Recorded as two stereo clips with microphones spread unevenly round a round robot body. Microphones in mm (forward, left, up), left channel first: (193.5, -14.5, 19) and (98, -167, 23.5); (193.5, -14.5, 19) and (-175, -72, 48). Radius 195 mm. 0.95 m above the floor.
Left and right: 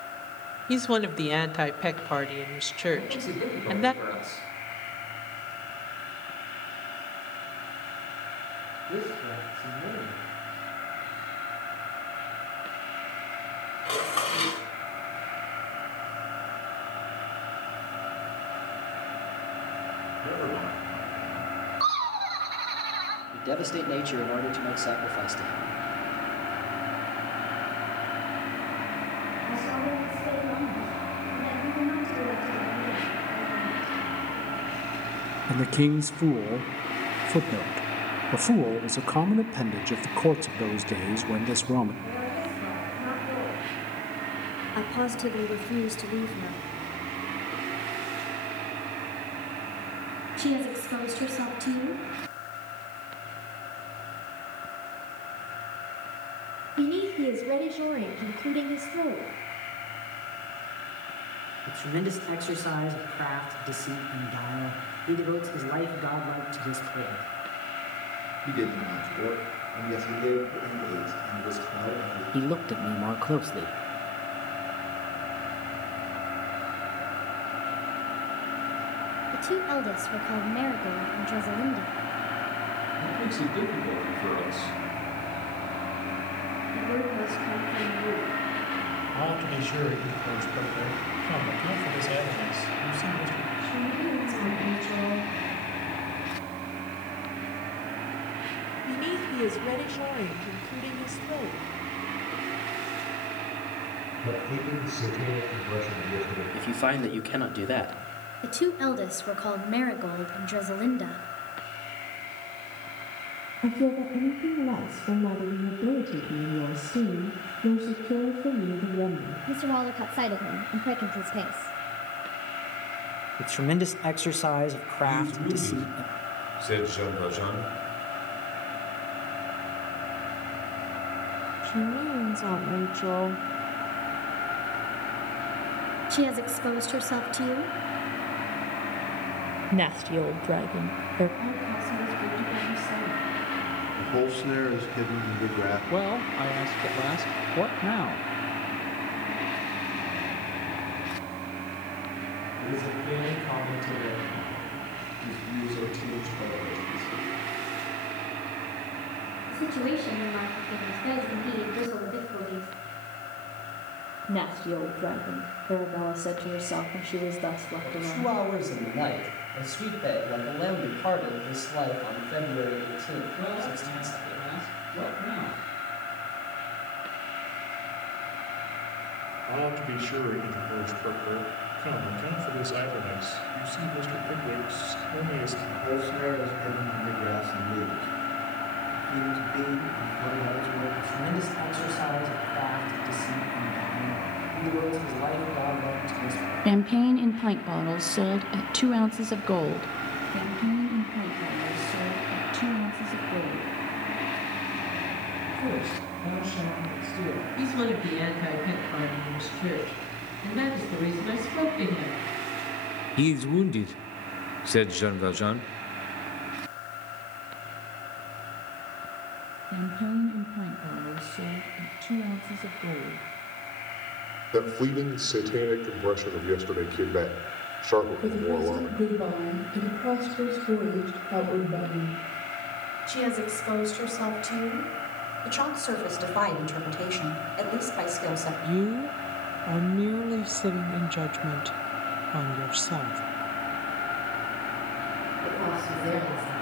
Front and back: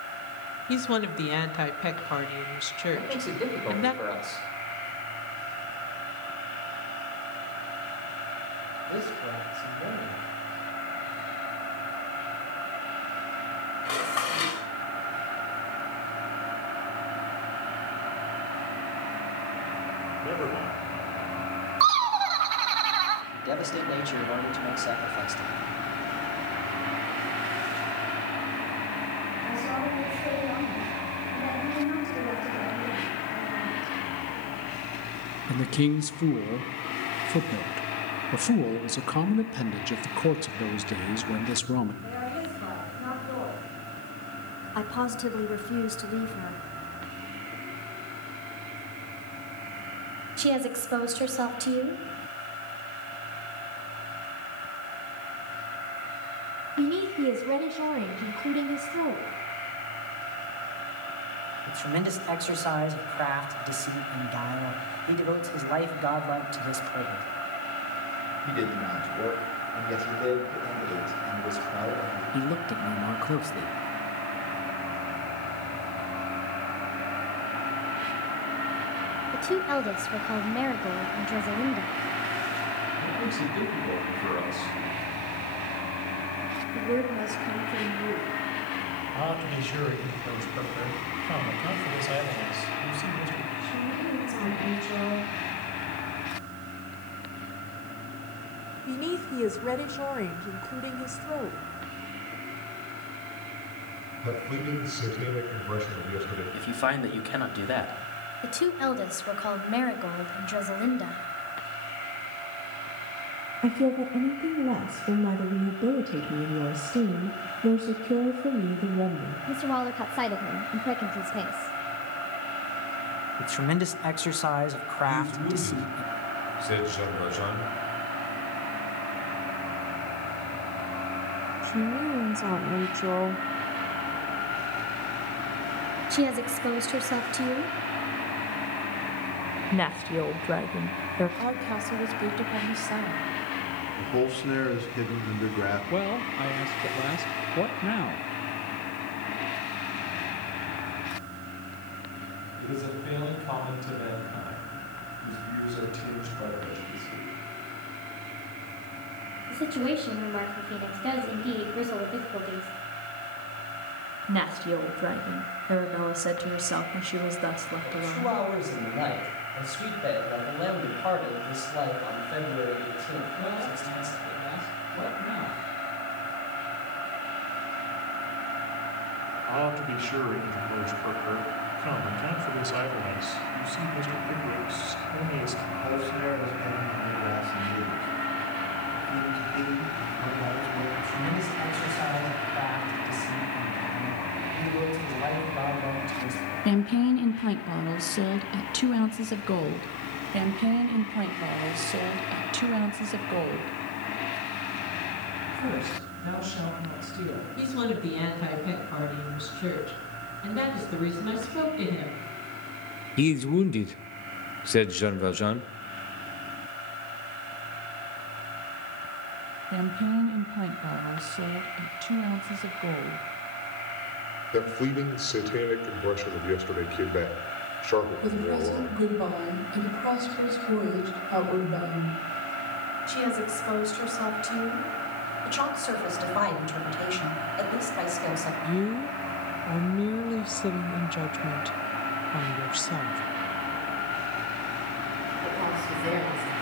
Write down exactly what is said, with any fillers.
He's one of the anti-Peck party in his church. That makes it difficult and that for us. This rat's annoying. Never mind. The devastating nature of order to make sacrifice to him. And the king's fool, footnote. A fool was a common appendage of the courts of those days when this Roman. I positively refuse to leave her. She has exposed herself to you? Beneath me is reddish orange, including his throat. With tremendous exercise of craft, deceit, and guile, he devotes his life godlike to this prayer. He did not work, and yet he lived and ate and was proud. He looked at me more closely. The two eldest were called Marigold and Rosalinda. That makes it difficult for us. The word must come from you. Ah, to be sure, he closed quickly. Come, account for this evidence. You see Mister Cheese on Angel. Beneath he is reddish orange, including his throat. But fleeting satanic impression of yesterday. If you find that you cannot do that. The two eldest were called Marigold and Rosalinda. I feel that anything less will neither rehabilitate me in your esteem, nor secure for me the remnant. Mister Waller caught sight of him and quickened his pace. With tremendous exercise of craft and deceit, said Jean Valjean. She means Aunt Rachel. She has exposed herself to you? Nasty old dragon. Her castle was built upon the sun. The whole snare is hidden under grass. Well, I asked at last, what now? It is a failing common to mankind, whose views are tinged by prejudice. The situation, remarked Felix, does indeed bristle with difficulties. Nasty old dragon, Arabella said to herself when she was thus left alone. Two hours in the night, and sweet bed, like a lamb departed this life on February eighteenth, sixteen seventy. What now? Ah, to be sure, interposed Kirker. Come, account for this idleness. You see Mister Pickwick's holiest whole snare is hidden in the grass and leaves. Even to be, one matters more. Tremendous exercise of craft, deceit, and guile. He devotes his life godlike to his champagne in pint bottles sold at two ounces of gold. Champagne in pint bottles sold at two ounces of gold. First, thou shalt not steal. He's one of the anti-Peck party in his church, and that is the reason I spoke to him. He is wounded, said Jean Valjean. Champagne in pint bottles sold at two ounces of gold. That fleeting satanic impression of yesterday came back, sharper and more alarming. Goodbye and a prosperous voyage outward bound. She has exposed herself to you? The chalk surface defied interpretation, at least by skill set. You are merely sitting in judgment on yourself. The pulse was there.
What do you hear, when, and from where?
0.7 s a woman speaking: 30° right, 1.6 m
2.9 s a man speaking: 100° left, 4 m
8.9 s a man speaking: 170° right, 2.5 m
13.8 s dishes clattering: 5° left, 6 m
20.2 s a man speaking: 90° left, 3.5 m
21.8 s laughter: 165° right, 1.1 m
23.3 s a man speaking: 15° left, 3 m
29.4 s a woman speaking: 80° left, 5 m
35.5 s a man speaking: 45° right, 1.2 m
42.0 s a woman speaking: 65° left, 5 m
44.8 s a woman speaking: 50° left, 1.5 m
50.4 s a woman speaking: 165° right, 2.5 m
56.8 s a woman speaking: 120° right, 1.5 m
61.7 s a man speaking: 155° right, 2 m
68.5 s a man speaking: 100° left, 4.5 m
72.3 s a man speaking: 40° right, 1.3 m
79.3 s a woman speaking: 90° left, 0.8 m
83.0 s a man speaking: 35° left, 9.5 m
86.8 s a woman speaking: 115° left, 2 m
89.1 s a man speaking: 15° left, 5 m
93.6 s a woman speaking: 60° left, 3.5 m
98.9 s a woman speaking: 85° left, 1.0 m
104.2 s a man speaking: 145° left, 8 m
106.5 s a man speaking: 15° left, 2.5 m
108.4 s a woman speaking: 35° left, 1.7 m
113.6 s a woman speaking: 120° left, 1.3 m
119.5 s a woman speaking: 75° right, 1.0 m
123.4 s a man speaking: 15° left, 1.0 m
125.0 s a man speaking: 45° left, 4.5 m
131.6 s a woman speaking: 105° left, 0.6 m
136.1 s a woman speaking: 105° right, 1.4 m
139.7 s a woman speaking: 75° right, 0.8 m
141.4 s a woman speaking: 170° right, 1.5 m
144.0 s a man speaking: 65° left, 1.8 m
145.9 s a man speaking: 25° left, 0.7 m
152.6 s a man speaking: 25° left, 8 m
159.5 s a woman speaking: 110° left, 2.5 m
164.3 s a woman speaking: 130° left, 1.5 m
167.8 s a man speaking: 15° left, 5.5 m
173.4 s a man speaking: 40° left, 9 m
179.5 s a man speaking: 125° right, 3 m
185.7 s a man speaking: 40° left, 7 m
190.9 s a man speaking: 15° left, 6 m
196.7 s a woman speaking: 35° right, 1.2 m
200.3 s a woman speaking: 170° right, 1.2 m
205.5 s a woman speaking: 125° left, 7 m
207.6 s a woman speaking: 85° left, 8 m
213.2 s a man speaking: 75° left, 0.6 m
219.7 s a woman speaking: 145° right, 0.7 m
224.5 s a man speaking: 55° right, 3 m
228.2 s a woman speaking: 150° left, 5 m
233.1 s a woman speaking: 60° left, 5 m
235.4 s a woman speaking: 25° left, 5.5 m
238.6 s a woman speaking: 65° right, 0.8 m
245.4 s a woman speaking: 115° left, 7.5 m